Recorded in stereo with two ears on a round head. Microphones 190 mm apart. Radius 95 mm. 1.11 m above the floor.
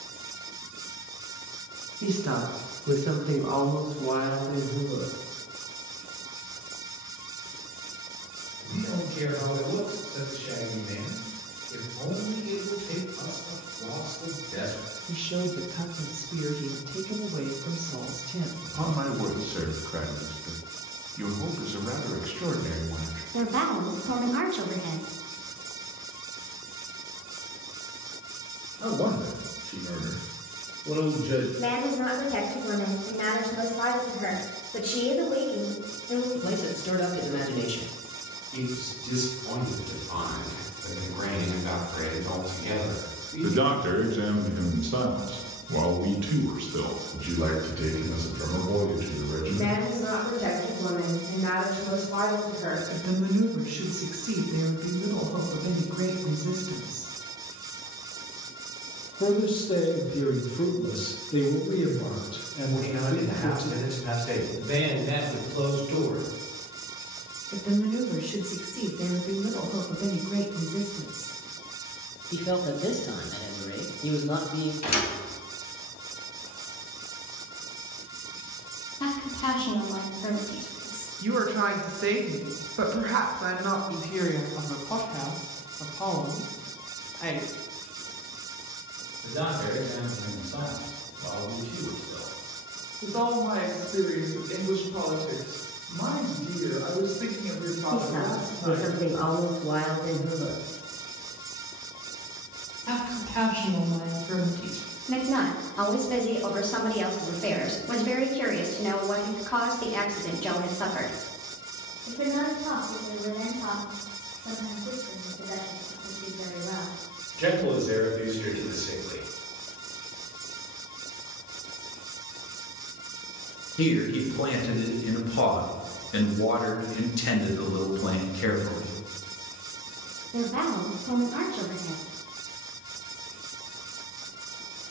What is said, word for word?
He stopped, with something almost wild in her look. We don't care how it looks, said the Shaggy Man, if only it will take us across the desert. He showed the cup and spear he had taken away from Saul's tent. Upon my word, sir, cried Elizabeth, your hope is a rather extraordinary one. Their bow will form an arch overhead. I wonder, she murmured, what old Judge... Man does not protect women in matters most vital to her, but she is awaking and will place it stirred up his imagination. It's disappointing to find that the grain evaporated altogether. The doctor examined him in silence, while we too were still. Would you like to take him as a drummer boy into your regiment? Man does not protect women in matters most vital to her. If the maneuver should succeed, there would be little hope of any great resistance. Further stay appearing fruitless, they were re-embarked, and forty-nine and a half minutes past eight. The van met with closed doors. If the maneuver should succeed, there would be little hope of any great resistance. He felt that this time, at any rate, he was not being... Have compassion on my infirmities, please. You are trying to save me, but perhaps I am not inferior of a pothouse, Apollo. I... The doctor examined him in silence, while we too were still. With all my experience of English politics, my dear, I was thinking of your father last night. With something almost wild in her look. Have compassion on my infirmities. McNutt, always busy over somebody else's affairs, was very curious to know what had caused the accident Joan had suffered. If could not talk as they were then talking. Sometimes whispering in possession would be very well. Gentle as Zarathustra to the sickly. Here he planted it in a pot and watered and tended the little plant carefully. Their bow formed an arch overhead.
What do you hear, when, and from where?
2.0 s a woman speaking: 85° right, 0.8 m; by 5.1 s 30° left (ahead or behind), 1.3 m
8.6 s a man speaking: 20° right (ahead or behind), 1.6 m
15.1 s a woman speaking: 25° right (ahead or behind), 0.6 m
18.6 s a man speaking: 10° right (ahead or behind), 0.6 m
23.3 s a woman speaking: 55° right (ahead or behind), 0.6 m
28.8 s a man speaking: 35° right (ahead or behind), 1.3 m
31.6 s a woman speaking: 25° left (ahead or behind), 0.7 m
36.4 s a man speaking: 30° left (ahead or behind), 0.8 m
38.5 s a man speaking: 25° right (ahead or behind), 1.6 m
43.4 s a man speaking: 55° right (ahead or behind), 0.7 m
47.1 s a man speaking: 25° right (ahead or behind), 1.0 m
49.5 s a woman speaking: 30° left (ahead or behind), 1.1 m
52.9 s a woman speaking: 75° right (ahead or behind), 0.8 m
59.2 s a man speaking: 25° left (ahead or behind), 0.6 m
62.7 s a man speaking: centre (ahead or behind), 1.8 m
64.6 s a man speaking: 50° right (ahead or behind), 1.1 m
67.5 s a woman speaking: centre (ahead or behind), 1.8 m
72.3 s a man speaking: 15° left (ahead or behind), 0.5 m
74.8 s a thud: 35° left (ahead or behind), 1.5 m
79.0 s a woman speaking: 20° left (ahead or behind), 0.7 m
81.2 s a woman speaking: 55° right (ahead or behind), 0.6 m
83.9 s a woman speaking: 5° left (ahead or behind), 0.5 m
89.2 s a man speaking: 60° right (ahead or behind), 1.1 m
93.0 s a woman speaking: 25° right (ahead or behind), 1.1 m
97.9 s a woman speaking: 10° left (ahead or behind), 0.6 m
102.9 s a woman speaking: 10° left (ahead or behind), 1.5 m
105.1 s a woman speaking: 5° left (ahead or behind), 1.1 m
112.1 s a woman speaking: 35° right (ahead or behind), 0.9 m
117.4 s a man speaking: 15° right (ahead or behind), 1.6 m
123.8 s a man speaking: 60° left (ahead or behind), 0.7 m
130.3 s a woman speaking: 40° right (ahead or behind), 0.5 m